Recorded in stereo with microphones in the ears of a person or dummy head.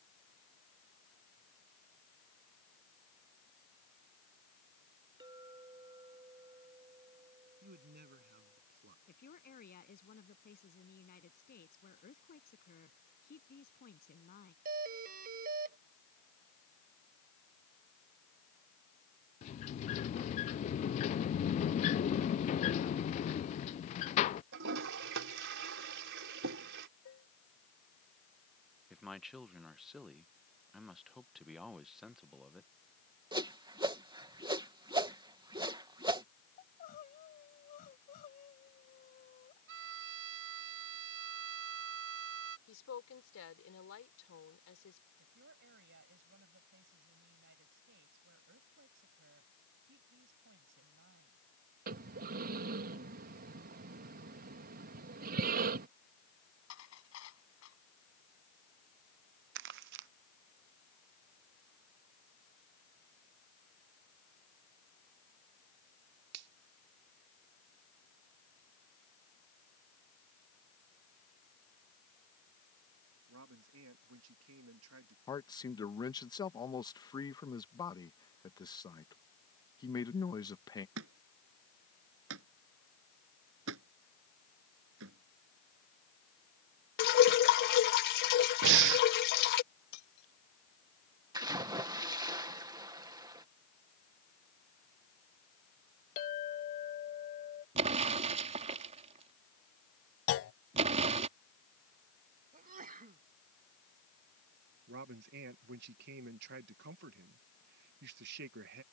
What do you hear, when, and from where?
5.2 s a clink: 15° right (ahead or behind)
7.6 s a man speaking: 50° right (ahead or behind)
9.1 s a woman speaking: 55° left (ahead or behind)
14.7 s a doorbell: 50° right (ahead or behind)
19.4 s a sliding door: 35° left (ahead or behind)
24.5 s a toilet flushing: 65° right (ahead or behind)
27.1 s dishes clattering: 75° left (ahead or behind)
28.9 s a man speaking: 5° left (ahead or behind)
33.3 s a whoosh: 15° right (ahead or behind)
36.6 s crying: 50° left (ahead or behind)
39.7 s a violin: 75° right (ahead or behind)
42.7 s a woman speaking: 75° left (ahead or behind)
45.2 s a woman speaking: 60° right (ahead or behind)
51.9 s breathing: 50° right (ahead or behind)
56.7 s dishes clattering: 85° left
59.5 s crumpling: 55° right (ahead or behind)
66.3 s a finger snap: 65° right (ahead or behind)
73.3 s a man speaking: 80° right
75.3 s a man speaking: 30° left (ahead or behind)
81.0 s a thud: 70° right (ahead or behind)
87.0 s dripping: 65° left (ahead or behind)
88.6 s breathing: 65° right (ahead or behind)
89.9 s breaking glass: 65° left (ahead or behind)
91.3 s a splash: 10° right (ahead or behind)
96.2 s a clink: 40° left (ahead or behind)
97.8 s an explosion: 40° right (ahead or behind)
100.3 s a clunk: 70° left (ahead or behind)
102.5 s a sneeze: 35° right (ahead or behind)
104.9 s a man speaking: 65° right (ahead or behind)